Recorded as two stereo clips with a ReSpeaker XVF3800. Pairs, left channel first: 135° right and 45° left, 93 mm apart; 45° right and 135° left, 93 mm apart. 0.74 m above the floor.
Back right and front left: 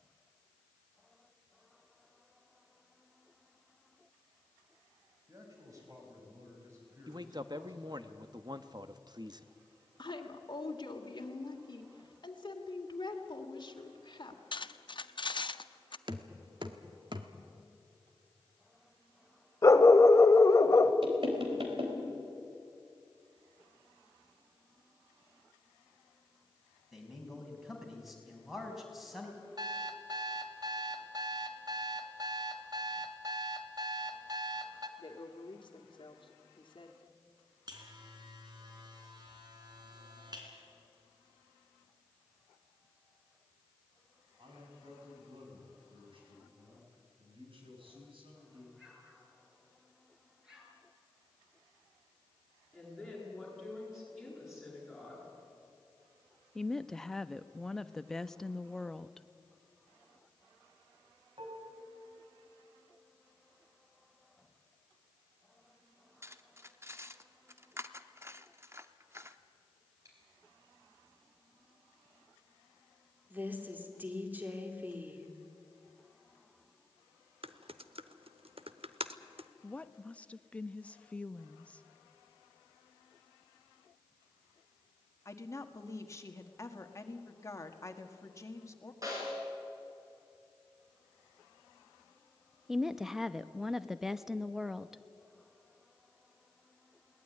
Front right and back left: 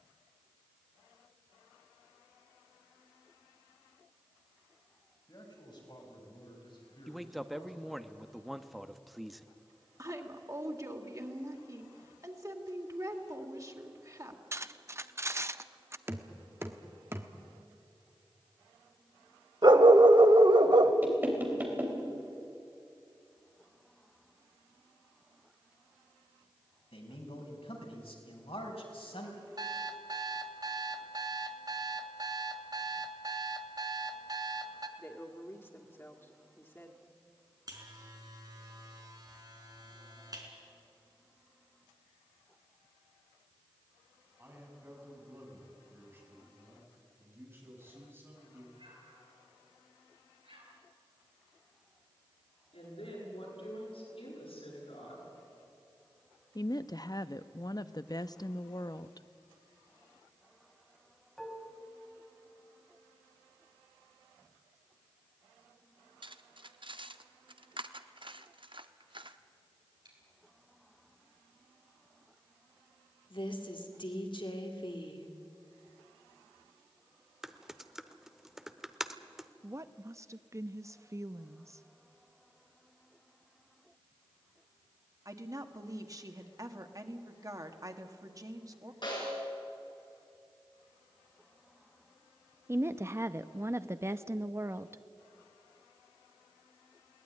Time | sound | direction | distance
5.3 | a man speaking | 5° right | 5.5 m
7.1 | a man speaking | 45° left | 0.9 m
10.0 | a woman speaking | 175° right | 1.9 m
14.5 | cutlery clinking | 165° right | 0.6 m
16.1 | knocking | 70° left | 1.2 m
19.6 | a dog barking | 170° left | 1.2 m
21.0 | knocking | 65° left | 3.5 m
26.9 | a man speaking | 40° right | 4.5 m
29.6 | an alarm clock | 90° left | 1.6 m
35.0 | a woman speaking | 110° right | 1.9 m
37.7 | a buzzer | 85° left | 4 m
44.4 | a man speaking | 70° left | 5.5 m
48.8 | an explosion | 130° left | 5.5 m
52.7 | a woman speaking | 45° right | 9.5 m
56.5 | a woman speaking | 50° right | 0.6 m
61.4 | dishes clattering | 40° left | 3.5 m
66.2 | cutlery clinking | 105° left | 0.8 m
70.0 | chewing | 100° left | 5 m
73.3 | a woman speaking | 25° right | 2.5 m
77.4 | typing on a keyboard | 50° left | 0.8 m
79.6 | a woman speaking | 160° left | 0.7 m
85.2 | a woman speaking | 175° left | 1.5 m
89.0 | a snare drum | 10° right | 6.5 m
92.7 | a woman speaking | 125° left | 0.6 m